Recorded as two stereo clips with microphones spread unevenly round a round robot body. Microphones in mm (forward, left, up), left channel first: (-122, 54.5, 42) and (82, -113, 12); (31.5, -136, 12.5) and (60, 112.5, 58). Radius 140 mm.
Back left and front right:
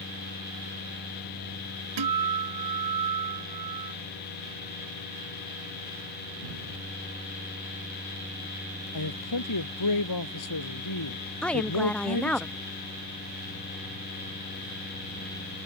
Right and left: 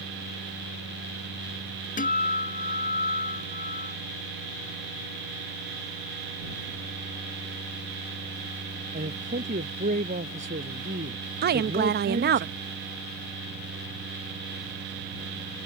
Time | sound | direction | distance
2.0 | a guitar | 35° right | ?
8.9 | a man speaking | 150° left | ?
11.4 | a woman speaking | 50° left | ?